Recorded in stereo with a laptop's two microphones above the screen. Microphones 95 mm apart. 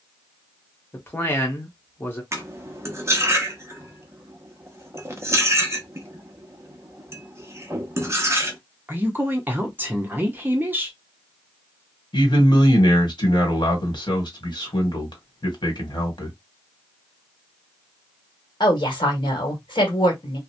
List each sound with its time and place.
0.9 s a man speaking: 20° left (ahead or behind), 1.0 m
2.3 s cutlery clinking: 30° right (ahead or behind), 0.6 m
8.9 s a woman speaking: 20° right (ahead or behind), 0.7 m
12.1 s a man speaking: 50° left (ahead or behind), 1.6 m
18.6 s a woman speaking: 55° left (ahead or behind), 1.4 m